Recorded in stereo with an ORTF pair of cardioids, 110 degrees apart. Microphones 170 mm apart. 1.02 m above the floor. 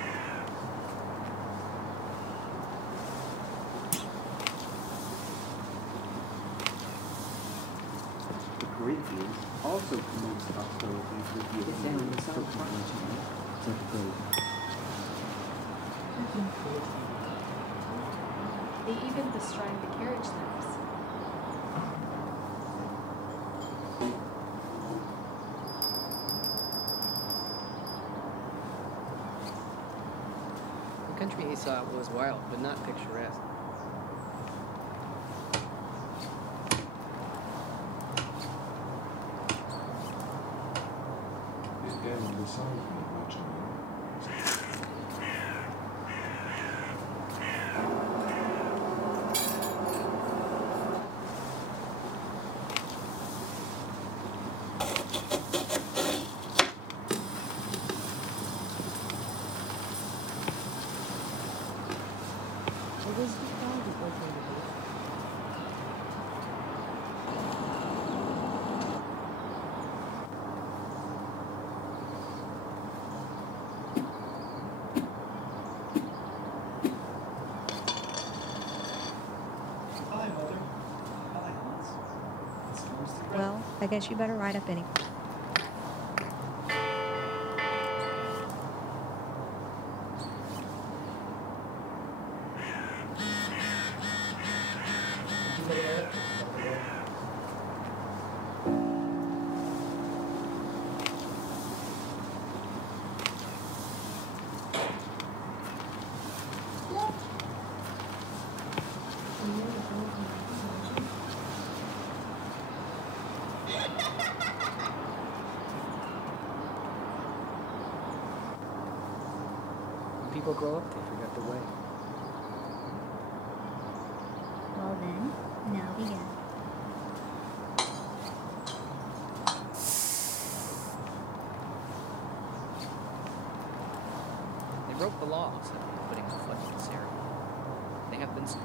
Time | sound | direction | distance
3.9 | a clunk | straight ahead | 0.5 m
8.6 | a man speaking | 5° right | 2 m
11.7 | a man speaking | 25° left | 1.8 m
14.3 | a clink | 40° right | 1.5 m
16.0 | a man speaking | 30° right | 6.5 m
18.9 | a woman speaking | straight ahead | 4.5 m
21.8 | a running tap | 50° left | 1.8 m
24.0 | a snare drum | 35° right | 3.5 m
25.7 | a bell | 20° right | 6 m
31.1 | a man speaking | 65° right | 1.1 m
35.5 | an alarm clock | 60° right | 1.5 m
41.8 | a man speaking | 40° left | 5 m
44.4 | crumpling | 15° left | 1.6 m
47.8 | breaking glass | 50° right | 8.5 m
54.8 | chopping | 5° left | 1.0 m
57.1 | a running tap | 5° right | 1.6 m
63.0 | a woman speaking | 50° right | 0.7 m
67.3 | a bird | 30° left | 0.6 m
74.0 | a whoosh | 55° left | 1.6 m
77.7 | a dropped coin | 25° left | 2.0 m
80.0 | a man speaking | 50° right | 8 m
83.3 | a woman speaking | straight ahead | 0.7 m
85.0 | hammering | 55° right | 3 m
86.7 | a bell | 5° right | 1.9 m
93.1 | a phone buzzing | 30° left | 1.7 m
95.4 | a man speaking | 65° right | 5 m
98.7 | a piano | 30° right | 6.5 m
104.7 | a gunshot | 35° right | 7.5 m
106.9 | a child speaking | 5° right | 0.9 m
109.4 | a woman speaking | 40° right | 5 m
113.7 | laughter | 45° right | 0.7 m
120.2 | a man speaking | straight ahead | 1.2 m
124.8 | a woman speaking | 10° right | 1.7 m
127.8 | hammering | straight ahead | 3 m
129.7 | a whoosh | 55° right | 0.5 m
134.9 | a man speaking | 65° right | 0.7 m